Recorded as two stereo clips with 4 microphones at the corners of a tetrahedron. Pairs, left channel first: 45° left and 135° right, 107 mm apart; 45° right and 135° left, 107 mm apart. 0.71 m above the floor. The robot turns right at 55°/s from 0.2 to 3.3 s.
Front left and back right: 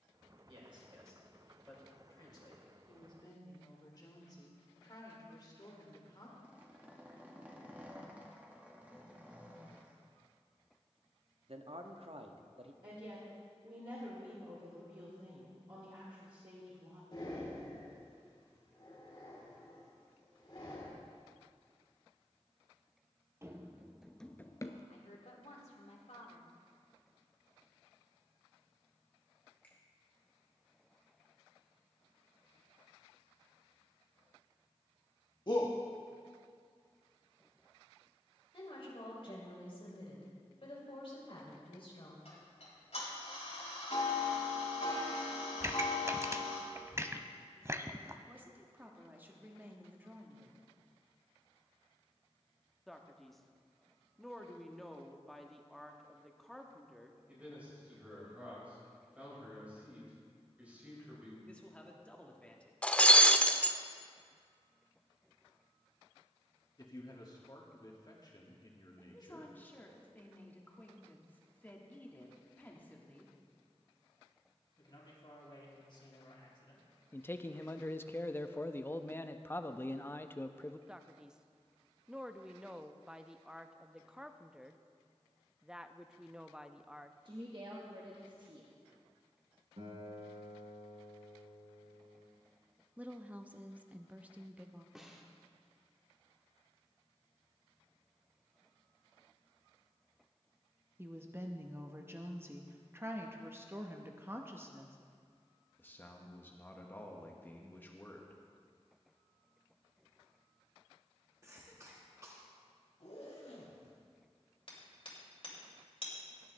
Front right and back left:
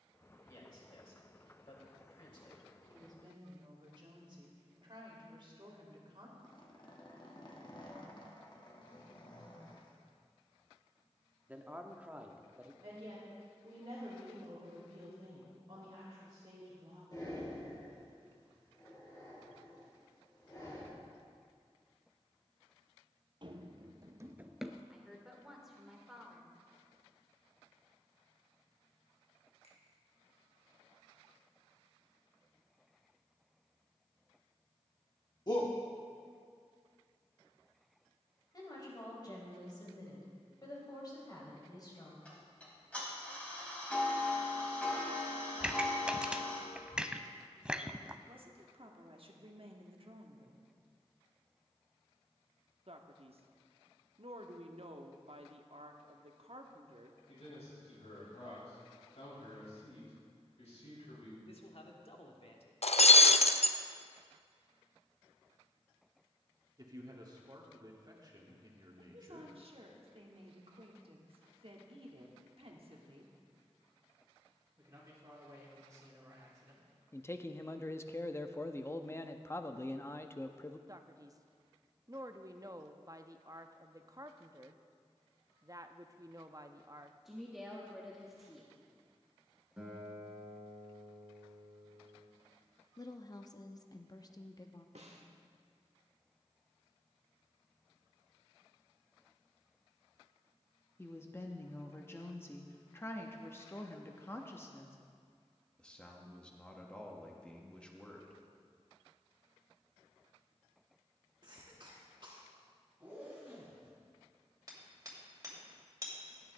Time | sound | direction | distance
0.5 | a man speaking | 105° right | 3 m
2.9 | a woman speaking | 70° left | 2.5 m
6.4 | a zipper | 65° right | 1.4 m
11.5 | a man speaking | 150° right | 0.9 m
12.8 | a woman speaking | 175° right | 2.5 m
17.1 | breathing | 5° left | 3 m
23.4 | running footsteps | 165° left | 1.1 m
24.9 | a woman speaking | 50° left | 1.7 m
29.6 | a finger snap | 30° right | 2.5 m
35.5 | a shout | straight ahead | 0.9 m
38.5 | a woman speaking | 10° left | 3 m
42.2 | ticking | 35° left | 4.5 m
45.6 | a pop | 150° right | 0.6 m
48.3 | a woman speaking | 155° left | 1.2 m
52.9 | a man speaking | 135° left | 0.9 m
57.3 | a man speaking | 60° right | 4 m
61.5 | a man speaking | 35° right | 1.4 m
62.8 | breaking glass | 35° right | 0.5 m
66.8 | a man speaking | 90° left | 1.7 m
69.0 | a woman speaking | 115° left | 1.4 m
74.8 | a man speaking | 80° left | 2 m
77.1 | a man speaking | 5° right | 0.5 m
80.9 | a man speaking | 145° left | 0.5 m
87.2 | a woman speaking | 140° right | 1.2 m
89.8 | a guitar | 145° right | 3 m
93.0 | a woman speaking | 65° right | 0.6 m
95.0 | a snare drum | 140° left | 1.2 m
101.0 | a woman speaking | 85° right | 0.7 m
105.8 | a man speaking | 15° left | 1.1 m
111.4 | a cough | 165° left | 1.3 m
113.0 | a zipper | 60° left | 2.5 m
114.7 | hammering | 75° left | 2.5 m